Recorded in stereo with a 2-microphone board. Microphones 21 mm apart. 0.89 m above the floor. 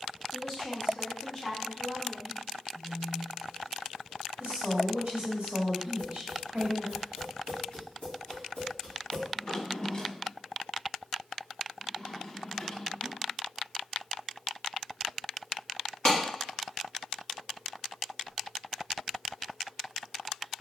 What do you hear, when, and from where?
0.3 s a woman speaking: 25° left (ahead or behind), 1.6 m
2.8 s a phone buzzing: 55° left (ahead or behind), 1.0 m
4.4 s a woman speaking: 70° right (ahead or behind), 1.5 m
6.0 s tapping: 45° left (ahead or behind), 2 m
9.3 s a drawer: 25° left (ahead or behind), 0.7 m
16.1 s a clap: 55° left (ahead or behind), 1.5 m